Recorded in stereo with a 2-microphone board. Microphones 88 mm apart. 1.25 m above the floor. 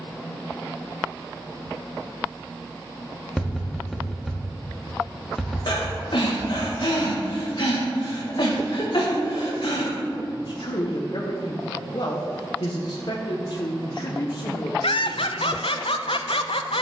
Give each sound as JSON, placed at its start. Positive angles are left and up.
{"t": 3.4, "sound": "tapping", "side_deg": 0, "distance_m": 0.9}
{"t": 5.7, "sound": "breathing", "side_deg": 65, "distance_m": 1.3}
{"t": 10.3, "sound": "a man speaking", "side_deg": 60, "distance_m": 0.8}
{"t": 14.8, "sound": "laughter", "side_deg": 85, "distance_m": 0.5}